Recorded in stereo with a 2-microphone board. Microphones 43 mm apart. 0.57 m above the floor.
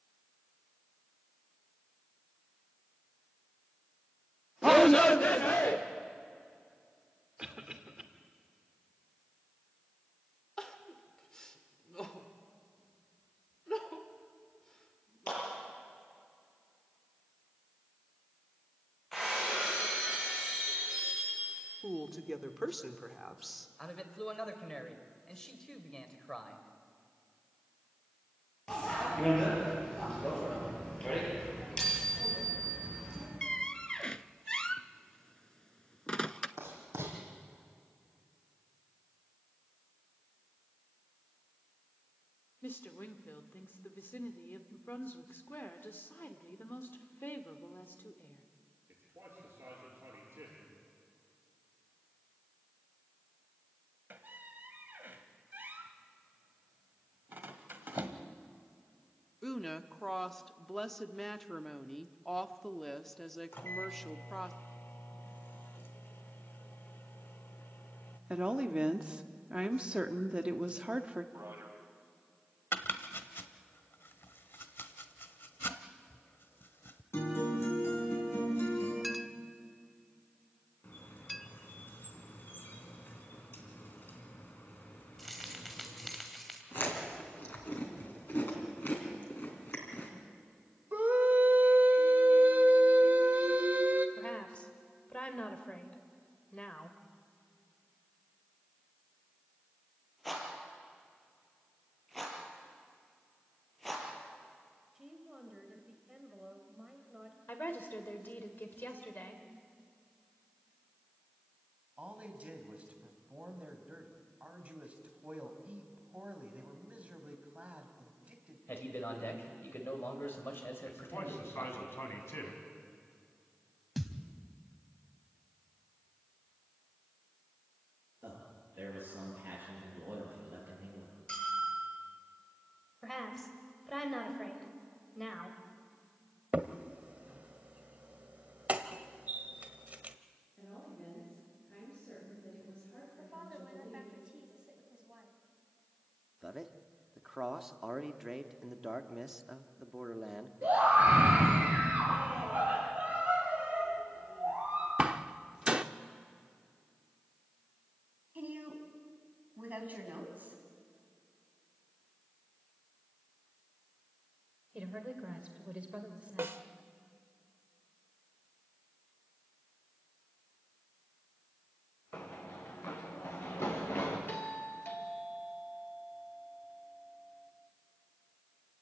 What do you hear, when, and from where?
4.6 s a shout: 10° right (ahead or behind), 0.6 m; by 5.8 s 55° left (ahead or behind), 1.3 m
7.4 s a cough: 20° right (ahead or behind), 2.0 m
10.6 s crying: 20° left (ahead or behind), 1.6 m
15.3 s a clap: 35° left (ahead or behind), 10 m
19.1 s breaking glass: 10° left (ahead or behind), 7.5 m
21.8 s a woman speaking: 5° right (ahead or behind), 1.5 m
23.8 s a man speaking: 15° left (ahead or behind), 2.5 m
28.7 s a bicycle bell: 20° left (ahead or behind), 9 m
33.4 s a squeak: 20° left (ahead or behind), 0.5 m
36.6 s writing: 85° right, 4.5 m
42.6 s a woman speaking: 55° left (ahead or behind), 1.5 m
48.9 s a man speaking: 80° right, 9 m
54.1 s a squeak: 50° right (ahead or behind), 1.6 m
59.4 s a woman speaking: 5° left (ahead or behind), 0.8 m
63.5 s a microwave: 60° left (ahead or behind), 1.1 m
68.3 s a woman speaking: 25° right (ahead or behind), 1.1 m
71.3 s a man speaking: 70° right (ahead or behind), 3.5 m
72.7 s chopping: 65° left (ahead or behind), 1.0 m
77.1 s a guitar: 80° left, 6 m
79.0 s a clink: 5° right (ahead or behind), 0.9 m
80.8 s a squeak: 55° left (ahead or behind), 3 m
85.2 s keys jangling: 5° left (ahead or behind), 2.5 m
86.7 s chewing: 55° left (ahead or behind), 3.5 m
90.9 s a scream: 50° right (ahead or behind), 2 m
94.2 s a woman speaking: 30° left (ahead or behind), 2.0 m
100.2 s a rattle: 5° left (ahead or behind), 4.5 m
105.0 s a woman speaking: 10° right (ahead or behind), 2 m
107.5 s a woman speaking: 55° left (ahead or behind), 2.5 m
112.0 s a man speaking: 30° right (ahead or behind), 3 m
118.7 s a man speaking: 65° left (ahead or behind), 3.5 m
120.8 s a man speaking: 80° left, 4 m
124.0 s a thud: centre (ahead or behind), 1.8 m
128.2 s a man speaking: 50° right (ahead or behind), 9.5 m
131.3 s a bell: 30° left (ahead or behind), 6 m
133.0 s a woman speaking: 10° left (ahead or behind), 3 m
136.5 s a crack: 40° right (ahead or behind), 1.0 m
140.6 s a woman speaking: 25° left (ahead or behind), 10 m
143.2 s a woman speaking: 20° right (ahead or behind), 3.5 m
146.4 s a man speaking: 10° right (ahead or behind), 1.0 m
150.6 s a scream: 40° right (ahead or behind), 9 m
155.0 s a door slam: 25° right (ahead or behind), 0.7 m
158.3 s a woman speaking: 45° right (ahead or behind), 3.5 m
164.7 s a woman speaking: 35° right (ahead or behind), 2.5 m
166.4 s a snare drum: 75° right (ahead or behind), 0.9 m
172.1 s running footsteps: 55° left (ahead or behind), 2 m; by 174.2 s 80° left, 4 m
174.3 s a doorbell: 55° left (ahead or behind), 3 m